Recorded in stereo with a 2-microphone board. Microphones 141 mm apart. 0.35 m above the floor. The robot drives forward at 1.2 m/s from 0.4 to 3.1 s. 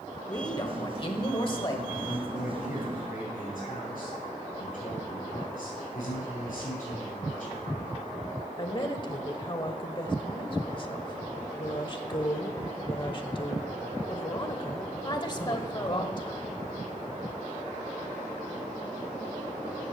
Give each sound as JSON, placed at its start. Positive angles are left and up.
{"t": 0.3, "sound": "a man speaking", "side_deg": 35, "distance_m": 1.7}
{"t": 1.9, "sound": "a man speaking", "side_deg": 65, "distance_m": 6.0}
{"t": 8.6, "sound": "a woman speaking", "side_deg": 35, "distance_m": 1.2}
{"t": 15.0, "sound": "a woman speaking", "side_deg": 30, "distance_m": 1.1}